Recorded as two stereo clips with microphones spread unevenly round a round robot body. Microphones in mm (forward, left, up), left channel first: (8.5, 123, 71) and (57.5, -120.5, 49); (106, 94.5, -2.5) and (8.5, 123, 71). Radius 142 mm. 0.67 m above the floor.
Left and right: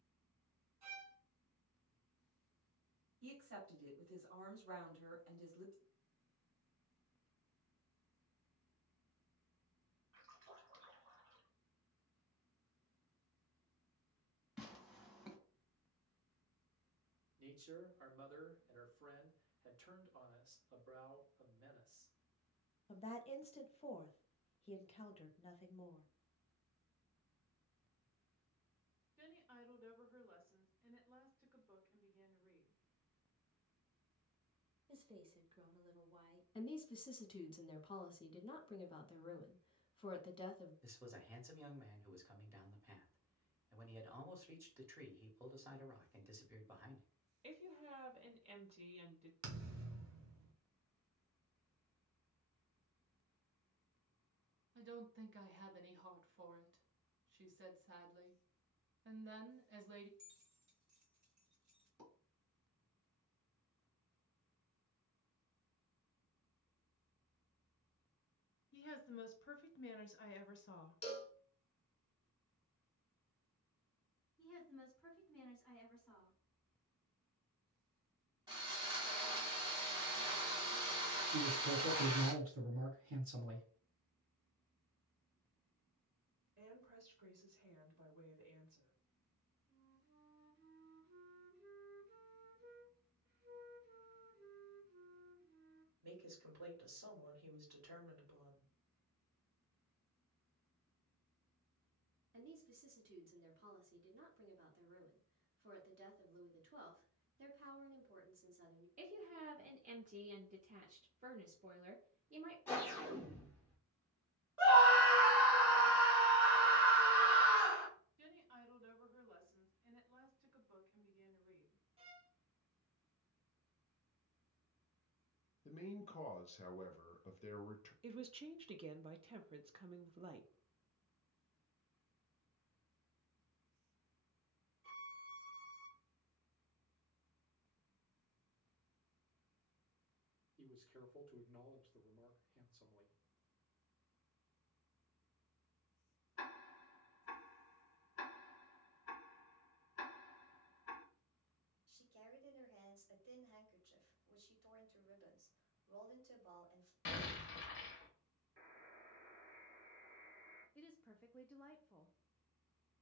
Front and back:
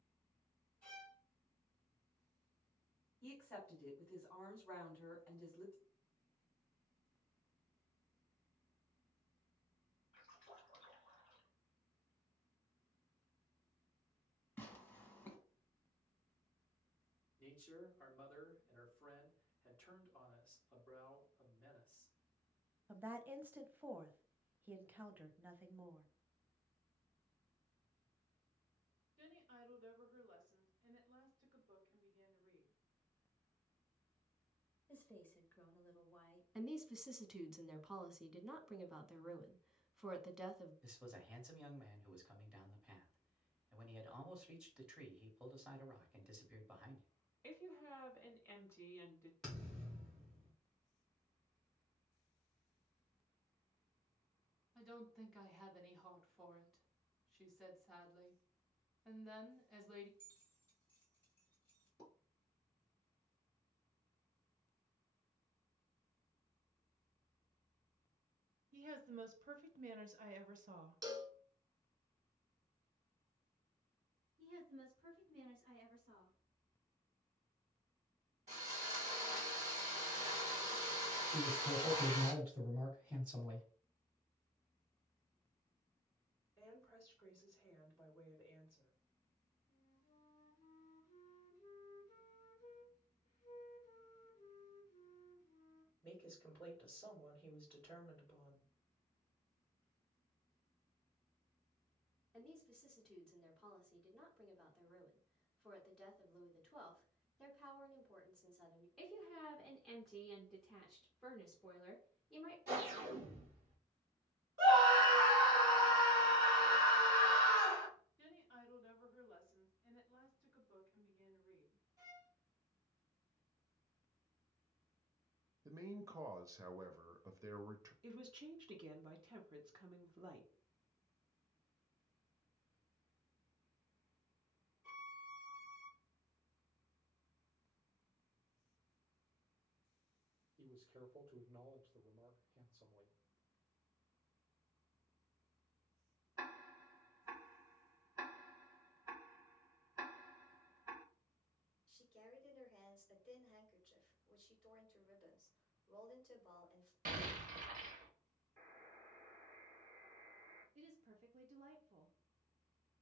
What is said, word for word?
He accepted it with his arms round her and his lips. Nature, our mother and her friend, had turned on us a brow of menace. From that instant forth he encountered nothing more. Jenny idled over her lessons, and at last took a book and began to read. His face had grown a little white, and these vicissitudes in their policy did not bring about their ruin, for at the death of... This was a handsome young man who was coming down the path, and when he had almost reached the tree, he pulled aside a rock and disappeared behind it. If you have an empty and... I don't think I have any heart for it, she said sadly. And then, as Lady... He has the most perfect manners I ever saw. He has the most perfect manners I ever saw. She was careful to acknowledge the remark handsomely. Anne pressed Grace's hand by way of answer. Make his complaint to someone he was determined upon. And these vicissitudes in their policy did not bring about their ruin, for at the death of Louis the Twelfth, their power and importance in southern... If you have an empty and detached furnace boiler, you might... Jenny idled over her lessons, and at last took a book and began to read. The main cause, however, of their return... It was changed again by Temperance coming with light. He was careful to acknowledge the remark handsomely. She carried in her hands a thin handkerchief, which she tore into ribbons, rolled into a ball, and... It is perfectly delightful.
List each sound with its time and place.
0.8 s a violin: 105° right, 1.4 m
3.2 s a woman speaking: 60° right, 2 m
10.1 s a splash: 40° right, 1.6 m
14.6 s tearing paper: 5° left, 1.1 m
17.4 s a man speaking: 70° right, 1.6 m
22.9 s a woman speaking: 40° left, 0.7 m
29.2 s a woman speaking: 155° right, 1.7 m
34.9 s a woman speaking: 20° right, 1.1 m
36.5 s a woman speaking: 35° left, 0.9 m
40.8 s a man speaking: 20° right, 1.2 m
47.4 s a woman speaking: 20° right, 1.3 m
49.4 s a thud: 105° right, 1.0 m
54.8 s a woman speaking: 70° right, 1.1 m
60.2 s keys jangling: 80° right, 2.0 m
62.0 s a pop: 70° right, 2.5 m
68.7 s a woman speaking: 140° left, 0.7 m
71.0 s a cowbell: 65° left, 1.2 m
74.4 s a woman speaking: 170° right, 1.8 m
78.5 s sawing: 145° right, 1.6 m
81.3 s a man speaking: 110° right, 2.5 m
86.6 s a woman speaking: 65° right, 2 m
89.7 s a flute: 25° right, 0.8 m
96.0 s a woman speaking: 80° right, 2.5 m
102.3 s a woman speaking: 65° right, 1.6 m
109.0 s a woman speaking: 45° right, 0.8 m
112.7 s a whoosh: 175° right, 0.9 m
114.6 s a scream: 160° right, 1.6 m
118.2 s a woman speaking: 75° right, 2 m
122.0 s a violin: 90° right, 0.6 m
125.7 s a man speaking: 55° left, 0.6 m
128.0 s a woman speaking: 105° right, 0.6 m
134.8 s a violin: 85° right, 1.4 m
140.6 s a man speaking: 145° right, 1.6 m
146.4 s ticking: 145° left, 0.7 m
151.9 s a woman speaking: 80° right, 2.5 m
157.1 s an explosion: 145° left, 0.8 m
158.6 s a buzzer: 60° right, 1.7 m
160.8 s a woman speaking: 170° right, 0.5 m